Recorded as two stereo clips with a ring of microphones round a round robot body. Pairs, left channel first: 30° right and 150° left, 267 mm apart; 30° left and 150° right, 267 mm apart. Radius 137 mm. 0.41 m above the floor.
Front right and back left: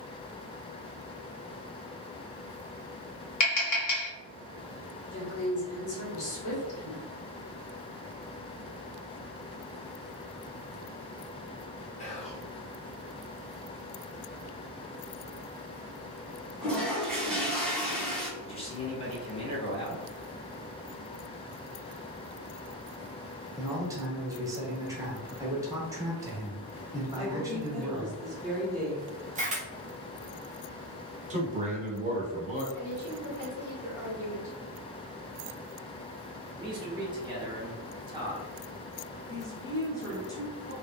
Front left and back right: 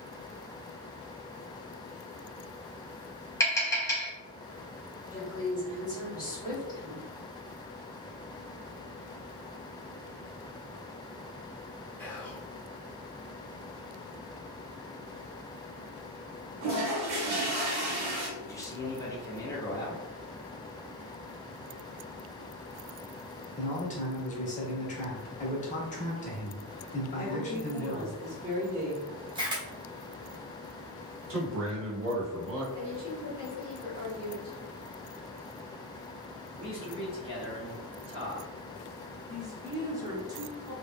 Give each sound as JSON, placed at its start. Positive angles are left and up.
{"t": 3.4, "sound": "tapping", "azimuth_deg": -50, "distance_m": 1.2}
{"t": 5.1, "sound": "a woman speaking", "azimuth_deg": -45, "distance_m": 1.8}
{"t": 12.0, "sound": "whispering", "azimuth_deg": -45, "distance_m": 0.8}
{"t": 16.6, "sound": "a toilet flushing", "azimuth_deg": -115, "distance_m": 0.8}
{"t": 18.4, "sound": "a man speaking", "azimuth_deg": -25, "distance_m": 0.8}
{"t": 23.6, "sound": "a man speaking", "azimuth_deg": 80, "distance_m": 1.0}
{"t": 27.1, "sound": "a woman speaking", "azimuth_deg": -115, "distance_m": 0.8}
{"t": 29.4, "sound": "a camera shutter", "azimuth_deg": 160, "distance_m": 1.1}
{"t": 31.3, "sound": "a man speaking", "azimuth_deg": -155, "distance_m": 1.1}
{"t": 32.7, "sound": "a woman speaking", "azimuth_deg": -30, "distance_m": 1.6}
{"t": 36.6, "sound": "a man speaking", "azimuth_deg": -170, "distance_m": 1.2}
{"t": 39.3, "sound": "a woman speaking", "azimuth_deg": -90, "distance_m": 1.0}